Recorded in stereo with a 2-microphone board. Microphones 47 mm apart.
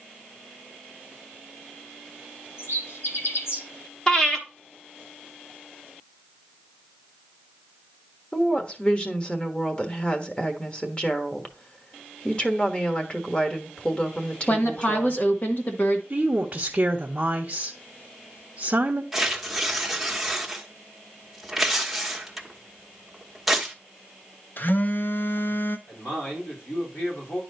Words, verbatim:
Who wants visions in a world that has Agnes and Gerald? He turned on the electric light and pulled open the table. When the pie was opened, the bird... Do you want to scare the mice? Simon? And mind, if you appear before...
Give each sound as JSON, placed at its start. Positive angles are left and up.
{"t": 2.6, "sound": "a bird", "side_deg": 80, "distance_m": 1.6}
{"t": 4.1, "sound": "breathing", "side_deg": 20, "distance_m": 1.2}
{"t": 8.3, "sound": "a woman speaking", "side_deg": 25, "distance_m": 1.2}
{"t": 14.5, "sound": "a woman speaking", "side_deg": 40, "distance_m": 1.5}
{"t": 16.1, "sound": "a woman speaking", "side_deg": -25, "distance_m": 1.0}
{"t": 19.1, "sound": "tearing paper", "side_deg": -5, "distance_m": 1.0}
{"t": 24.6, "sound": "a phone buzzing", "side_deg": 50, "distance_m": 0.6}
{"t": 25.9, "sound": "a man speaking", "side_deg": 65, "distance_m": 3.5}